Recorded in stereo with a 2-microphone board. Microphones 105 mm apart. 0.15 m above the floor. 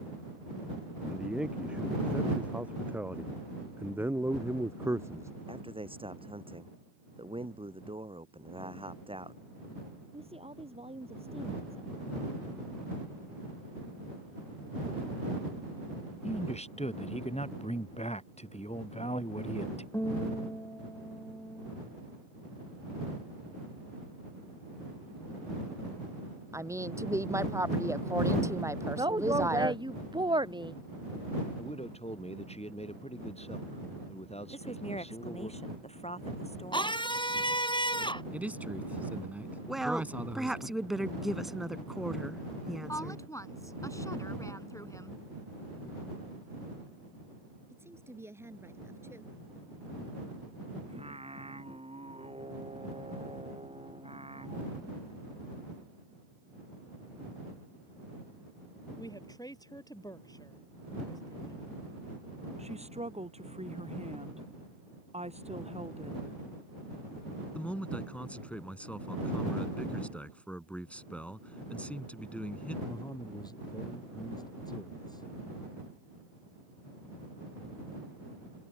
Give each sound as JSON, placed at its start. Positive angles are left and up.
{"t": 1.1, "sound": "a man speaking", "side_deg": -10}
{"t": 5.5, "sound": "a man speaking", "side_deg": -55}
{"t": 10.1, "sound": "a woman speaking", "side_deg": -65}
{"t": 16.2, "sound": "a man speaking", "side_deg": 85}
{"t": 19.9, "sound": "a guitar", "side_deg": 30}
{"t": 26.5, "sound": "a woman speaking", "side_deg": -25}
{"t": 29.0, "sound": "a woman speaking", "side_deg": -45}
{"t": 31.6, "sound": "a man speaking", "side_deg": 75}
{"t": 34.5, "sound": "a woman speaking", "side_deg": 80}
{"t": 36.7, "sound": "a scream", "side_deg": 50}
{"t": 38.3, "sound": "a man speaking", "side_deg": -15}
{"t": 39.7, "sound": "a woman speaking", "side_deg": 0}
{"t": 42.9, "sound": "a woman speaking", "side_deg": 30}
{"t": 47.7, "sound": "a woman speaking", "side_deg": -25}
{"t": 50.9, "sound": "singing", "side_deg": -70}
{"t": 59.0, "sound": "a woman speaking", "side_deg": 35}
{"t": 62.6, "sound": "a woman speaking", "side_deg": -80}
{"t": 67.5, "sound": "a man speaking", "side_deg": 10}
{"t": 72.8, "sound": "a man speaking", "side_deg": 40}